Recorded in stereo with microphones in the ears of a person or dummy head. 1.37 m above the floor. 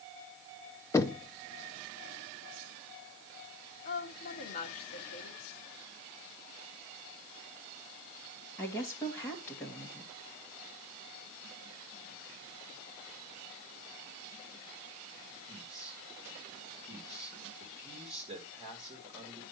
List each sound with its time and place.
0.9 s knocking: 20° left (ahead or behind), 0.5 m
3.9 s a woman speaking: 50° left (ahead or behind), 1.7 m
8.6 s a woman speaking: 15° left (ahead or behind), 2.5 m
15.5 s a man speaking: 25° right (ahead or behind), 2.5 m